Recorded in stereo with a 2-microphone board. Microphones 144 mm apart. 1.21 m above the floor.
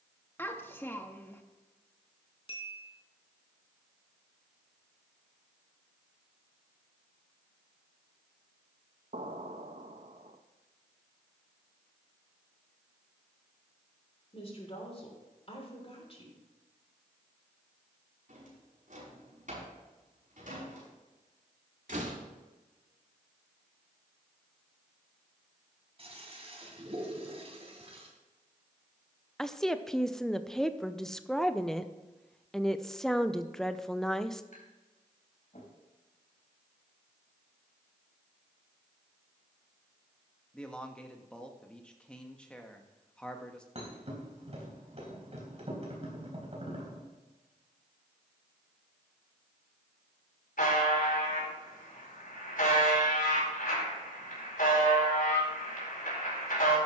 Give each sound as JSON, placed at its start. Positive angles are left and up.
{"t": 0.4, "sound": "a child speaking", "side_deg": 15, "distance_m": 1.2}
{"t": 2.5, "sound": "a bell", "side_deg": 40, "distance_m": 3.0}
{"t": 9.1, "sound": "an explosion", "side_deg": -65, "distance_m": 0.8}
{"t": 14.3, "sound": "a woman speaking", "side_deg": 45, "distance_m": 3.0}
{"t": 18.3, "sound": "a drawer", "side_deg": -60, "distance_m": 6.5}
{"t": 21.9, "sound": "a door slam", "side_deg": -60, "distance_m": 2.0}
{"t": 26.0, "sound": "a toilet flushing", "side_deg": -40, "distance_m": 3.0}
{"t": 29.4, "sound": "a woman speaking", "side_deg": 5, "distance_m": 0.6}
{"t": 34.5, "sound": "tapping", "side_deg": 65, "distance_m": 4.5}
{"t": 40.5, "sound": "a man speaking", "side_deg": 5, "distance_m": 1.4}
{"t": 43.8, "sound": "a thud", "side_deg": -45, "distance_m": 4.0}
{"t": 50.6, "sound": "a buzzer", "side_deg": 80, "distance_m": 4.5}